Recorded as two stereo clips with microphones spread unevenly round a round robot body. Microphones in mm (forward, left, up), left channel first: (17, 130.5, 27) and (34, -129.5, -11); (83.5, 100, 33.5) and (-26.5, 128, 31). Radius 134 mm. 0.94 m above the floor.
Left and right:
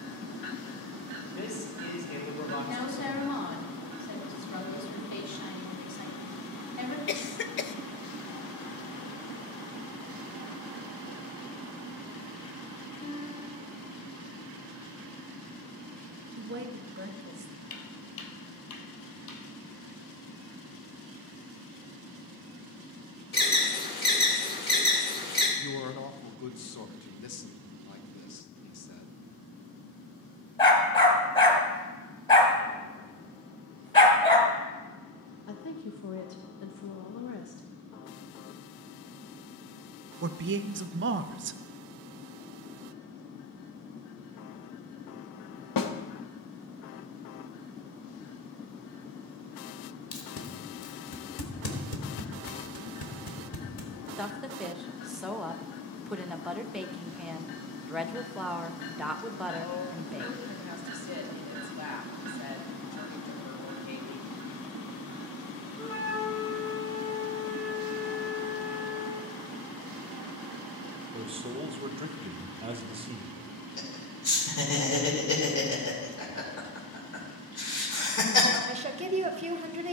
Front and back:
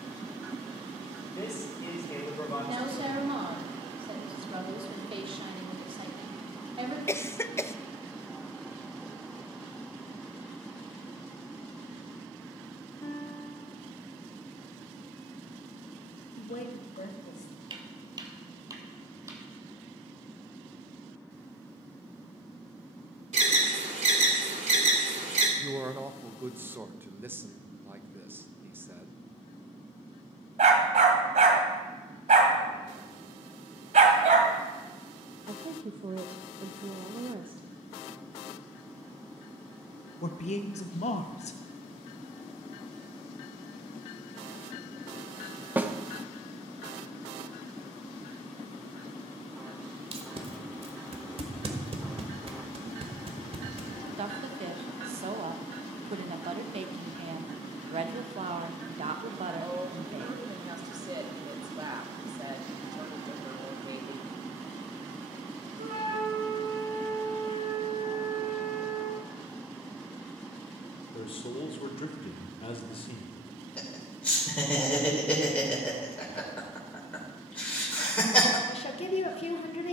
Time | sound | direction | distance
1.3 | a man speaking | 50° left | 4.5 m
2.7 | a woman speaking | 125° left | 2 m
7.1 | a cough | 50° left | 0.7 m
13.0 | a guitar | 45° left | 3 m
16.4 | a woman speaking | 35° right | 1.1 m
17.7 | footsteps | 130° left | 1.4 m
23.3 | an alarm | 150° left | 2.5 m
25.6 | a man speaking | 100° left | 0.9 m
30.6 | a dog barking | 165° left | 1.5 m
35.5 | a woman speaking | 135° left | 0.6 m
40.2 | a man speaking | 45° right | 0.5 m
45.8 | a snare drum | 90° left | 1.0 m
50.1 | tape being pulled | 130° left | 1.6 m
54.2 | a woman speaking | 170° right | 0.6 m
59.6 | a woman speaking | 110° left | 1.6 m
65.8 | a flute | 175° left | 2.5 m
71.1 | a man speaking | 30° right | 1.0 m
73.8 | laughter | 65° left | 3 m
78.7 | a woman speaking | 30° right | 0.9 m